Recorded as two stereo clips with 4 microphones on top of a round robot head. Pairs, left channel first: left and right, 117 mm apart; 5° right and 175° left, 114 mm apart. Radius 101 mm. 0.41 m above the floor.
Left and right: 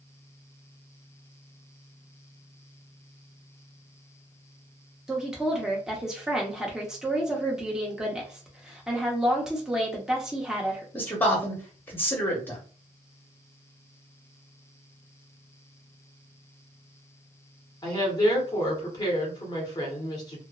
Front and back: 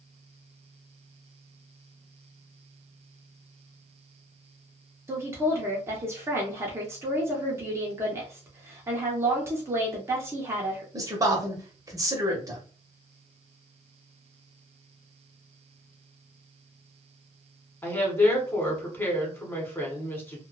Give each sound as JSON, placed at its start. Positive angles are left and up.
{"t": 5.1, "sound": "a woman speaking", "azimuth_deg": -165, "distance_m": 0.8}
{"t": 10.9, "sound": "a man speaking", "azimuth_deg": 150, "distance_m": 0.9}
{"t": 17.8, "sound": "a woman speaking", "azimuth_deg": 55, "distance_m": 1.2}